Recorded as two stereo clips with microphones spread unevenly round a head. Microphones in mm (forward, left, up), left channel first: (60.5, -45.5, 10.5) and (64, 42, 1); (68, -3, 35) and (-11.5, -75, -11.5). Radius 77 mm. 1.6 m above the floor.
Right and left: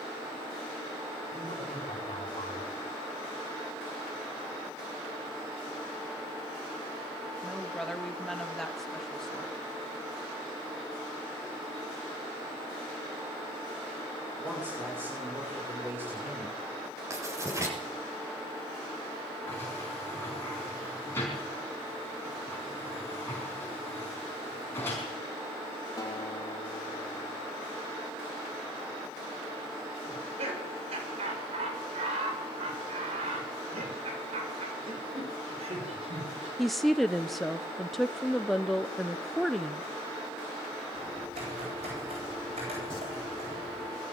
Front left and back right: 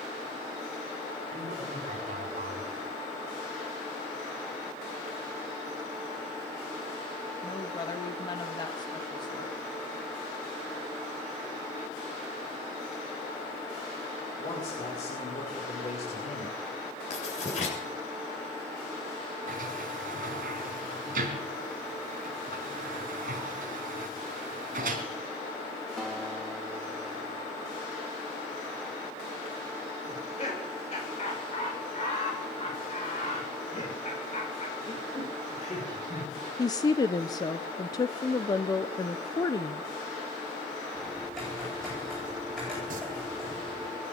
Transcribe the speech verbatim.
No, brother, we've none of that special stuff. Once that same worship and waste to him. He seated himself and took from the bundle an accordion.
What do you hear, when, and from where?
1.3 s a man speaking: 155° right, 6 m
7.4 s a woman speaking: 5° right, 2.5 m
14.4 s a man speaking: 20° left, 6 m
17.1 s writing: 30° left, 8.5 m
19.5 s a sliding door: 165° right, 4.5 m
26.0 s a guitar: 45° right, 3 m
30.1 s laughter: 95° left, 6.5 m
36.6 s a woman speaking: 5° right, 0.8 m
40.9 s typing on a keyboard: 130° left, 10 m
42.9 s singing: 145° right, 3 m